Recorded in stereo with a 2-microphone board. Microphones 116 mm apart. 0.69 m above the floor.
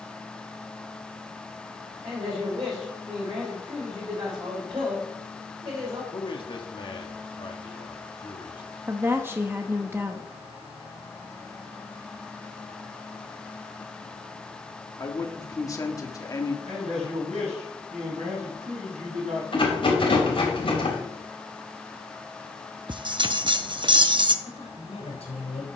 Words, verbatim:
And as you wish, being granted food you did not swallow the pill, it is up. Who is this man? Of that she had no doubt. I wouldn't have consented to any... And as you wish, being granted food you did not...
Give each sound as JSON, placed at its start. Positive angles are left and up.
{"t": 2.0, "sound": "a man speaking", "side_deg": -45, "distance_m": 3.0}
{"t": 6.1, "sound": "a man speaking", "side_deg": 45, "distance_m": 1.4}
{"t": 8.9, "sound": "a woman speaking", "side_deg": -20, "distance_m": 0.8}
{"t": 15.0, "sound": "a man speaking", "side_deg": 30, "distance_m": 1.4}
{"t": 16.6, "sound": "a man speaking", "side_deg": -85, "distance_m": 4.5}
{"t": 19.5, "sound": "a rattle", "side_deg": 50, "distance_m": 3.0}
{"t": 22.9, "sound": "a bell", "side_deg": -45, "distance_m": 0.5}
{"t": 24.4, "sound": "a woman speaking", "side_deg": 65, "distance_m": 3.5}